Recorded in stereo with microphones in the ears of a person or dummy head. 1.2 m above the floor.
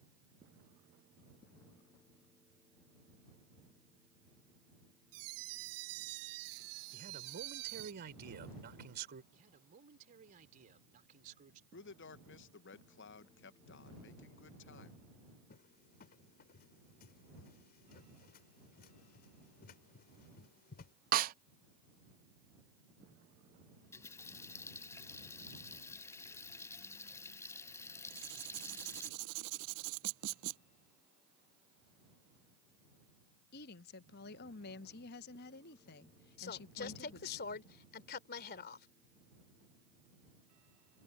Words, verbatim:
He had a momentary idea of knocking Scrooge. He had a momentary idea of knocking Scrooge. Through the darkness, the red cloud kept on making good time. Eating, said Polly. Oh, Mamsie hasn't had anything. And so she just take the sword and cut my head off.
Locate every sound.
5.1 s a squeak: 70° right (ahead or behind)
6.9 s a man speaking: 50° right (ahead or behind)
9.3 s a man speaking: 45° right (ahead or behind)
11.7 s a man speaking: 60° left (ahead or behind)
15.5 s a cupboard door: 45° left (ahead or behind)
21.1 s a snare drum: 45° right (ahead or behind)
23.8 s a running tap: 15° left (ahead or behind)
28.1 s writing: 75° right (ahead or behind)
33.5 s a woman speaking: 55° left (ahead or behind)
36.4 s a woman speaking: 55° left (ahead or behind)